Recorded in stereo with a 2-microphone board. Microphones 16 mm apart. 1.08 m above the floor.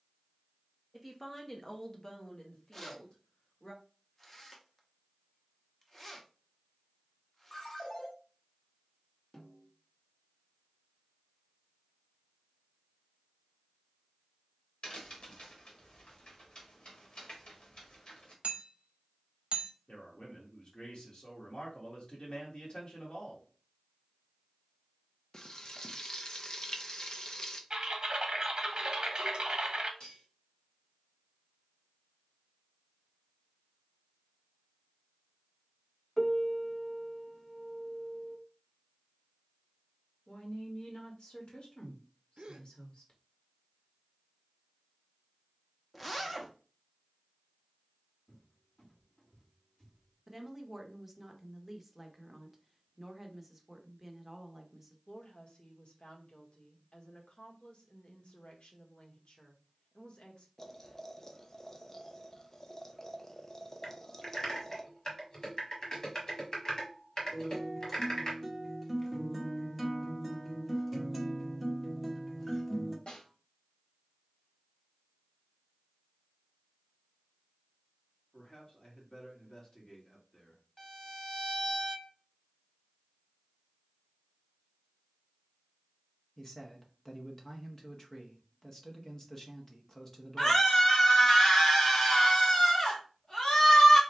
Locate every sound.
0.9 s a woman speaking: 5° right (ahead or behind), 0.7 m; by 3.7 s 30° left (ahead or behind), 2 m
2.7 s keys jangling: 15° left (ahead or behind), 0.8 m
7.5 s a ringtone: 25° left (ahead or behind), 1.6 m
9.3 s a snare drum: 30° left (ahead or behind), 1.4 m
14.8 s a crack: 50° left (ahead or behind), 1.4 m
18.4 s hammering: 65° right (ahead or behind), 0.8 m
19.9 s a man speaking: 40° left (ahead or behind), 1.4 m
25.3 s frying: 40° left (ahead or behind), 0.6 m
27.7 s typing on a keyboard: 45° right (ahead or behind), 1.2 m
30.0 s cutlery clinking: 55° left (ahead or behind), 1.2 m
36.2 s a piano: 20° left (ahead or behind), 0.5 m
40.3 s a woman speaking: 50° left (ahead or behind), 1.3 m
42.4 s a gasp: 55° right (ahead or behind), 0.6 m
45.9 s a zipper: 5° left (ahead or behind), 0.6 m
48.3 s a cupboard door: 30° left (ahead or behind), 1.9 m
50.3 s a woman speaking: 5° right (ahead or behind), 0.8 m
55.1 s a woman speaking: 60° left (ahead or behind), 1.1 m
60.6 s boiling: 20° left (ahead or behind), 0.5 m
63.8 s typing on a keyboard: 30° left (ahead or behind), 1.4 m
67.3 s a guitar: 5° left (ahead or behind), 0.9 m
73.1 s a snare drum: 60° left (ahead or behind), 1.1 m
78.3 s a man speaking: 30° left (ahead or behind), 1.8 m
80.8 s a violin: 25° left (ahead or behind), 1.3 m
86.4 s a man speaking: 25° left (ahead or behind), 0.9 m
90.4 s a scream: 40° left (ahead or behind), 2.5 m